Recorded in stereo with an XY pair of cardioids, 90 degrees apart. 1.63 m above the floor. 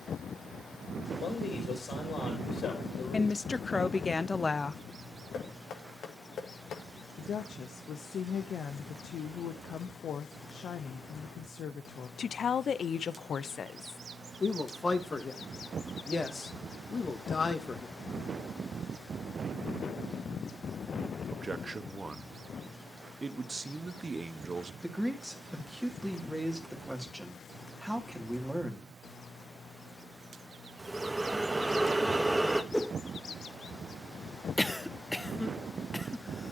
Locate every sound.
1.1 s a man speaking: 65° left, 3 m
3.1 s a woman speaking: 25° left, 0.8 m
5.3 s knocking: 70° left, 1.5 m
7.2 s a woman speaking: 65° left, 0.7 m
12.2 s a woman speaking: 55° left, 0.6 m
14.4 s a man speaking: 35° left, 1.6 m
21.3 s a man speaking: 35° right, 1.1 m
24.8 s a man speaking: 5° right, 2.5 m
30.8 s breathing: 20° right, 1.0 m
32.7 s a whoosh: 5° left, 0.9 m
34.6 s a cough: 5° left, 0.6 m